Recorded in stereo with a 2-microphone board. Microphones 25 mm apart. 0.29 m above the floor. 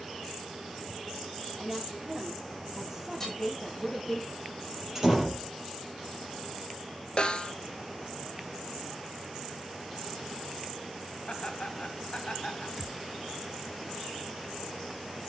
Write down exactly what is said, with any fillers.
And asked him, uh, Prophet David, where did David?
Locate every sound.
1.6 s a woman speaking: 25° right (ahead or behind), 6.5 m; by 4.2 s centre (ahead or behind), 6.5 m
3.2 s hammering: 10° left (ahead or behind), 4.5 m
5.0 s a door slam: 15° right (ahead or behind), 5 m
7.2 s a snare drum: 40° left (ahead or behind), 0.9 m
11.3 s laughter: 45° left (ahead or behind), 2 m
12.8 s a gunshot: 10° right (ahead or behind), 1.3 m